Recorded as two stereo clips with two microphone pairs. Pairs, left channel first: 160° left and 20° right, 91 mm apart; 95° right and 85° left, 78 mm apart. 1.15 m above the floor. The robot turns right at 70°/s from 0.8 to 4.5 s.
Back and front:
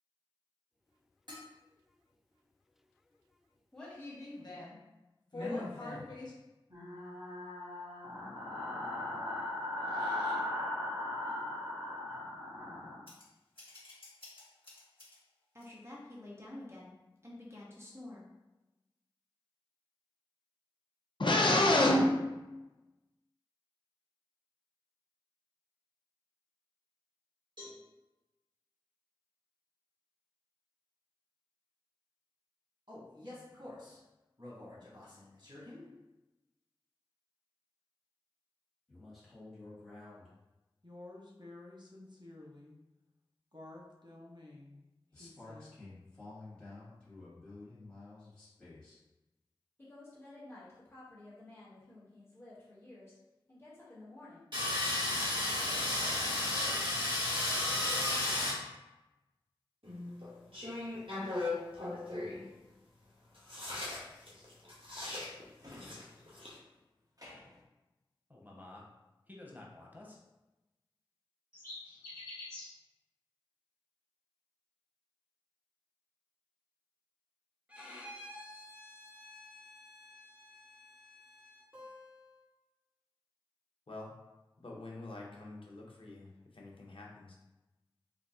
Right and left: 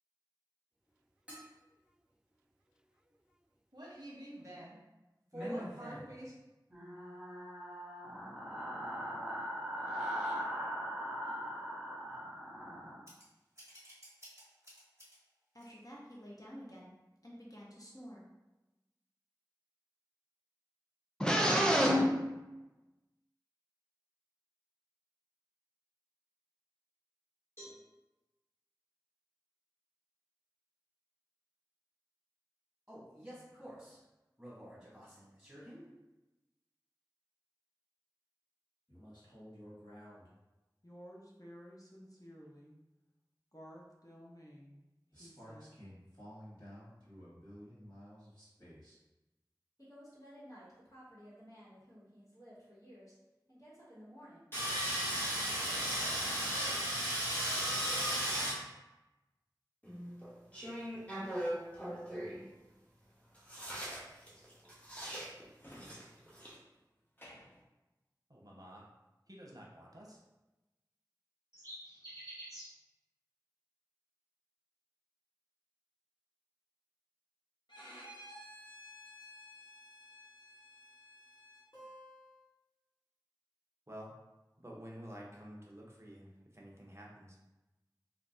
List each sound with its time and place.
1.3 s dishes clattering: 10° left, 0.8 m; by 1.5 s 25° left, 0.8 m
3.7 s a woman speaking: 70° left, 0.9 m; by 6.3 s 125° left, 0.9 m
5.3 s a man speaking: 160° left, 1.2 m
6.7 s frying: straight ahead, 1.0 m
13.1 s scissors: 140° left, 0.9 m
15.6 s a woman speaking: 75° right, 0.5 m
21.2 s a scream: 175° right, 0.5 m
27.6 s a cowbell: 45° right, 1.6 m
32.9 s a man speaking: 5° right, 1.1 m
38.9 s a man speaking: 110° right, 1.4 m
40.8 s a woman speaking: 55° right, 0.6 m
45.1 s a man speaking: 125° right, 1.4 m
49.8 s a woman speaking: 135° right, 1.3 m
54.5 s sawing: 40° right, 1.4 m
59.8 s chewing: 25° right, 0.7 m
65.6 s a drawer: 45° right, 0.6 m
68.3 s a man speaking: 50° left, 0.5 m
71.5 s a bird: 145° right, 1.4 m
77.7 s a violin: 95° right, 0.7 m
81.7 s a guitar: 95° right, 1.4 m
83.9 s a man speaking: 140° left, 0.6 m